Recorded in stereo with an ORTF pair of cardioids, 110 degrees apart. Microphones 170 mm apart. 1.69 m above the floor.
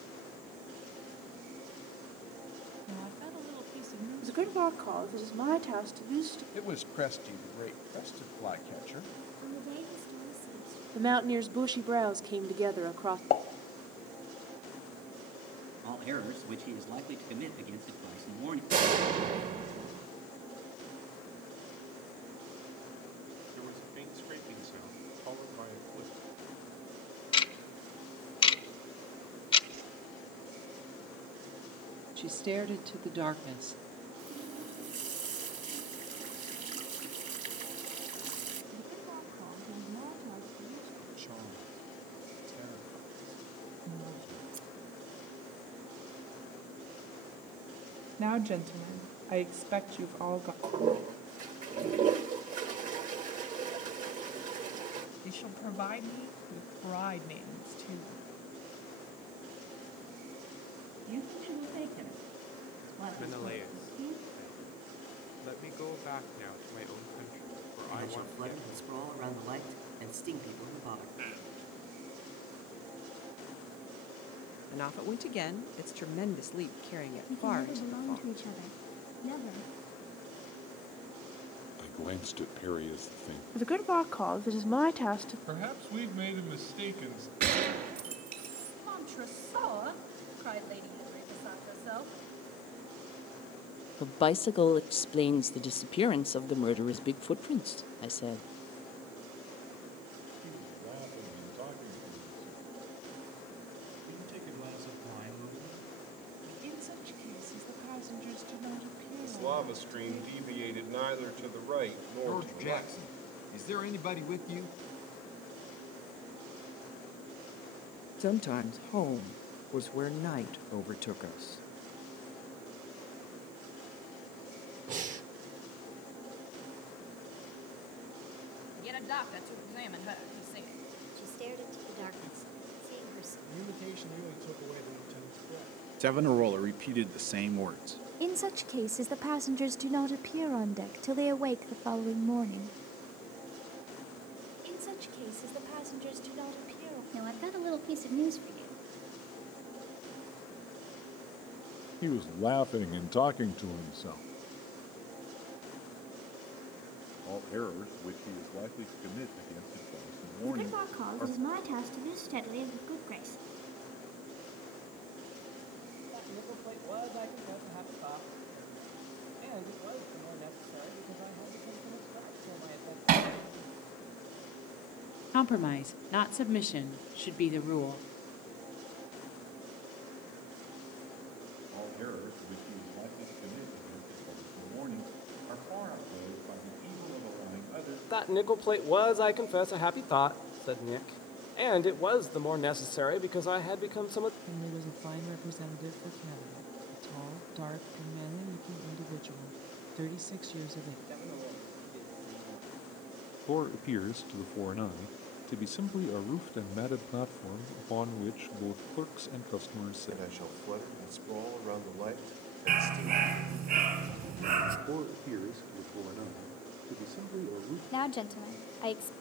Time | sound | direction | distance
2.9 | a woman speaking | 40° right | 1.6 m
4.2 | a woman speaking | 60° right | 1.6 m
6.5 | a man speaking | 45° left | 1.2 m
9.4 | a woman speaking | 65° right | 4.5 m
10.9 | a woman speaking | 25° right | 0.9 m
13.3 | a pop | 55° left | 1.3 m
15.8 | a man speaking | 60° right | 3 m
18.7 | a door slam | 55° right | 1.9 m
23.5 | a man speaking | 65° right | 2.5 m
27.3 | ticking | 35° left | 1.0 m
29.7 | a whoosh | 65° right | 2.5 m
32.2 | a woman speaking | 30° right | 0.9 m
34.2 | a running tap | 50° right | 2 m
38.7 | a woman speaking | 55° right | 2.5 m
41.0 | a man speaking | 50° right | 2.0 m
44.5 | scissors | 60° right | 1.8 m
48.2 | a woman speaking | 45° right | 1.0 m
50.6 | a toilet flushing | 50° right | 1.7 m
55.2 | a woman speaking | 55° left | 1.4 m
61.1 | a woman speaking | 65° right | 3.5 m
63.2 | a man speaking | 55° left | 1.1 m
67.9 | a man speaking | 70° right | 4 m
71.2 | a man speaking | 60° right | 3 m
74.7 | a woman speaking | 65° left | 0.6 m
77.3 | a woman speaking | 65° left | 1.8 m
81.8 | a man speaking | 40° left | 0.8 m
83.5 | a woman speaking | 5° left | 0.6 m
85.5 | a man speaking | 60° right | 2.5 m
87.4 | a gunshot | 65° right | 4 m
88.8 | a woman speaking | 70° right | 3.5 m
94.0 | a woman speaking | 35° left | 0.6 m
100.4 | a man speaking | 65° right | 2.5 m
104.1 | a man speaking | 70° right | 4 m
106.6 | a woman speaking | 65° right | 3 m
109.2 | a man speaking | 70° right | 3 m
112.2 | a man speaking | 60° left | 1.7 m
118.2 | a woman speaking | 60° left | 0.6 m
124.9 | breathing | 50° right | 1.5 m
128.8 | a woman speaking | 70° left | 1.9 m
131.2 | a woman speaking | 45° right | 1.4 m
133.5 | a man speaking | 55° right | 1.9 m
136.0 | a man speaking | 60° right | 0.7 m
138.2 | a woman speaking | 15° right | 0.6 m
144.6 | a woman speaking | 70° right | 3 m
147.1 | a woman speaking | 70° right | 1.9 m
152.0 | a man speaking | 25° left | 0.5 m
157.2 | a man speaking | 20° left | 0.6 m
160.4 | a woman speaking | 60° right | 3 m
166.1 | a man speaking | 55° right | 2.0 m
173.1 | hammering | 70° right | 4.5 m
175.3 | a woman speaking | 55° left | 0.9 m
181.7 | a man speaking | 70° right | 3.5 m
188.1 | a man speaking | 25° left | 0.9 m
194.4 | a woman speaking | 25° right | 1.4 m
201.1 | a man speaking | 65° right | 3 m
203.5 | a man speaking | 45° left | 0.6 m
210.1 | a man speaking | 70° right | 3 m
212.7 | a dog barking | 65° right | 5 m
214.9 | a man speaking | 60° right | 1.6 m
217.9 | a woman speaking | 30° left | 0.9 m